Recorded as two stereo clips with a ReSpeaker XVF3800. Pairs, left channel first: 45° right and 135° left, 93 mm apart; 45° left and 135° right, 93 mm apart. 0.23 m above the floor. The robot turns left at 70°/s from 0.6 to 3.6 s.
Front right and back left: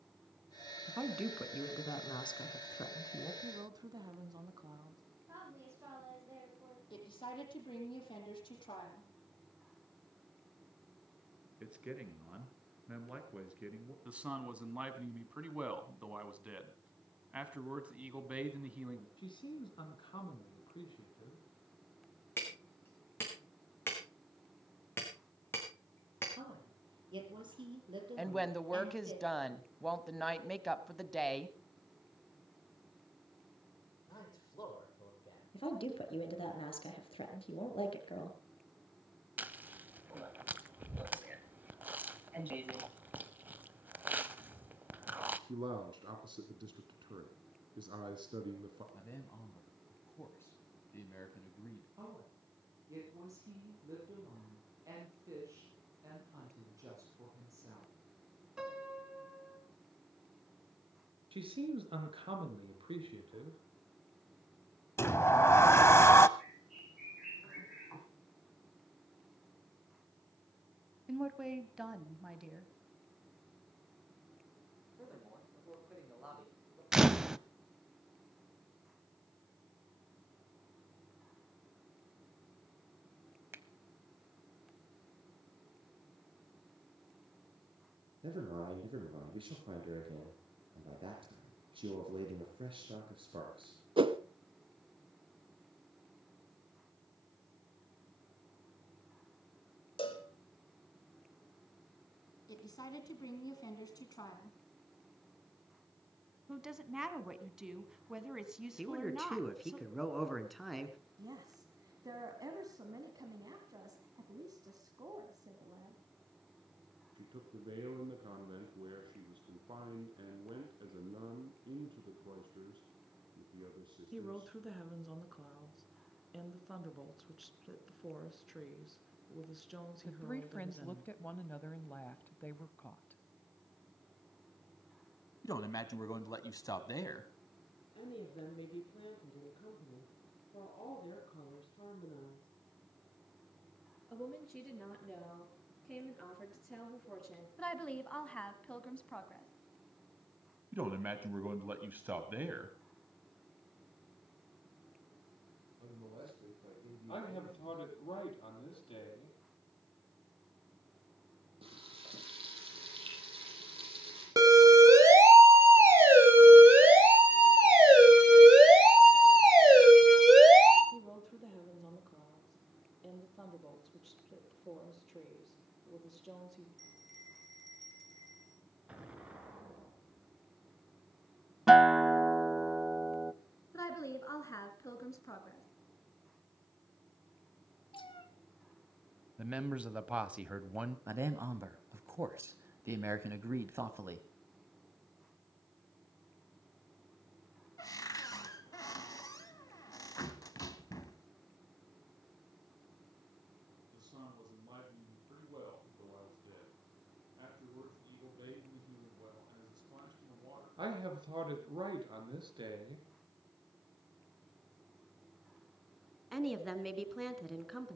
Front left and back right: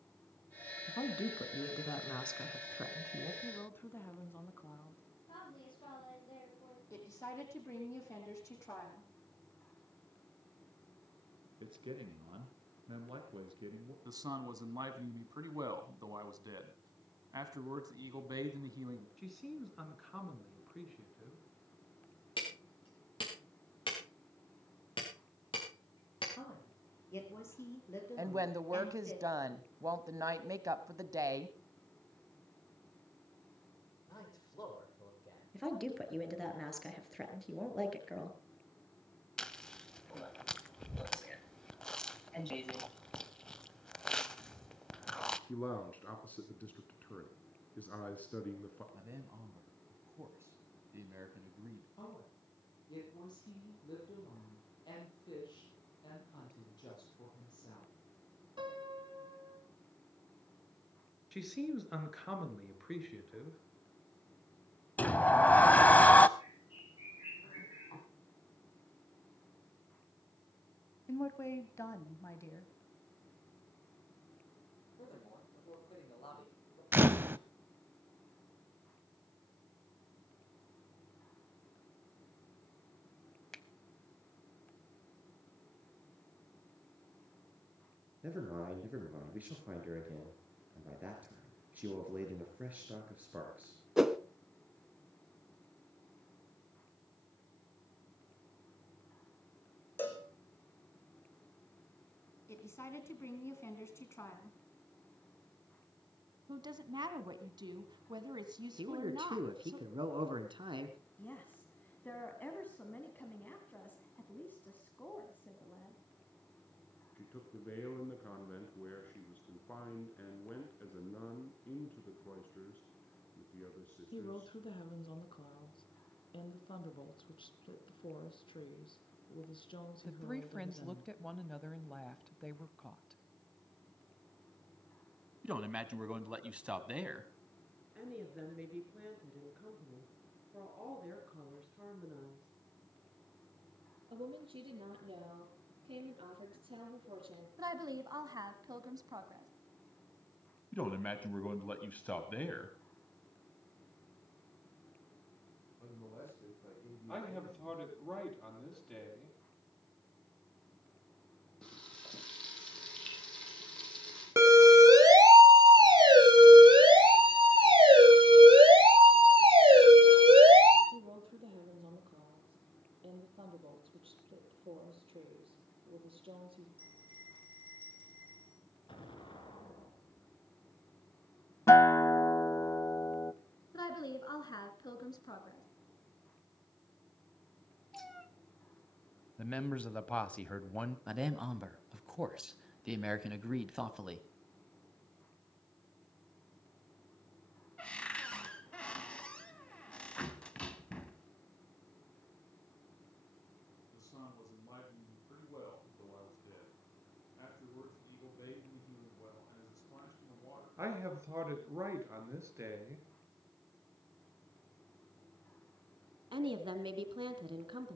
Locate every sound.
0.9 s a woman speaking: 65° left, 2 m; by 3.3 s 105° right, 2 m
3.4 s a woman speaking: 120° left, 1.7 m; by 5.0 s 105° left, 1.7 m
5.3 s a woman speaking: 75° left, 9 m
6.9 s a woman speaking: 15° right, 7.5 m
11.6 s a man speaking: 150° right, 3.5 m
14.1 s a man speaking: 155° right, 2 m
19.2 s a man speaking: 45° right, 2.5 m
22.4 s hammering: 20° left, 7 m
26.4 s a woman speaking: 105° left, 5.5 m
28.2 s a woman speaking: 130° right, 1.2 m
34.1 s a man speaking: straight ahead, 8 m
35.5 s a woman speaking: 40° right, 3.5 m
39.4 s chewing: 110° left, 0.8 m
45.5 s a man speaking: 115° left, 2 m
48.9 s a man speaking: 90° right, 1.8 m
52.0 s a woman speaking: 80° left, 7 m
58.6 s a piano: 145° right, 3 m
61.3 s a man speaking: 135° left, 4 m
65.0 s a sliding door: 15° right, 0.7 m
66.4 s a bird: 50° left, 8.5 m
71.1 s a woman speaking: 55° left, 1.4 m
75.0 s a man speaking: 55° left, 10 m
76.9 s a camera shutter: 150° right, 0.5 m
83.5 s a finger snap: 120° left, 0.8 m
88.2 s a man speaking: 150° left, 3.5 m
94.0 s a whoosh: 140° left, 0.8 m
100.0 s a cowbell: 25° right, 2.5 m
102.5 s a woman speaking: 10° right, 2.5 m
106.5 s a woman speaking: 140° right, 2 m
108.8 s a man speaking: 135° right, 2.0 m
111.2 s a woman speaking: 110° left, 2.5 m
117.2 s a man speaking: 115° left, 2.5 m
124.1 s a woman speaking: 45° left, 2.5 m
130.0 s a woman speaking: 30° right, 0.9 m
135.4 s a man speaking: 65° right, 1.5 m
137.9 s a woman speaking: 55° right, 4 m
144.1 s a woman speaking: 130° right, 4.5 m
147.6 s a woman speaking: 115° right, 1.9 m
150.7 s a man speaking: 95° left, 1.6 m
155.8 s a man speaking: 110° left, 7 m
157.1 s a man speaking: 35° right, 6 m
161.6 s frying: 125° left, 7.5 m
164.4 s a siren: 175° left, 3 m; by 170.8 s 135° right, 7 m
170.9 s a woman speaking: 135° right, 6 m
176.8 s a bell: 45° left, 6.5 m
178.9 s an explosion: 60° left, 3 m
181.7 s a guitar: 55° left, 0.6 m
183.7 s a woman speaking: 10° left, 3 m
187.9 s a cat meowing: 40° right, 1.2 m
189.4 s a man speaking: 85° left, 1.0 m
191.1 s a man speaking: 150° left, 1.0 m
197.8 s a cupboard door: 25° right, 1.1 m
203.9 s a man speaking: 95° left, 7.5 m
210.8 s a man speaking: 165° left, 4 m
216.3 s a woman speaking: 135° right, 2 m